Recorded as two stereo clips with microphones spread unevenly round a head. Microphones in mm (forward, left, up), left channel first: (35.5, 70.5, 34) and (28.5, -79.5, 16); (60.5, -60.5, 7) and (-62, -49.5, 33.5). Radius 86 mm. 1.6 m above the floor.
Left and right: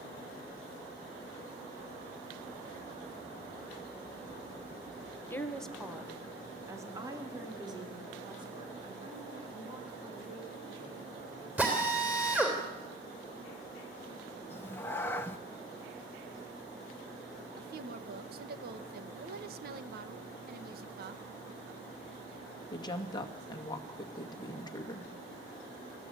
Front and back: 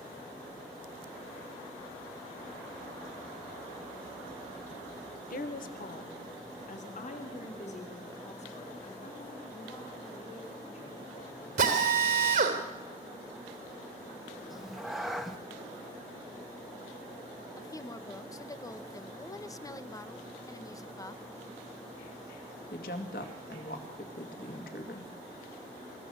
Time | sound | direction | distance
5.3 | a woman speaking | 10° left | 1.7 m
11.6 | a drill | 175° right | 3.5 m
14.5 | a cat meowing | 120° left | 0.9 m
17.6 | a woman speaking | 70° right | 1.4 m
22.7 | a woman speaking | 25° left | 2 m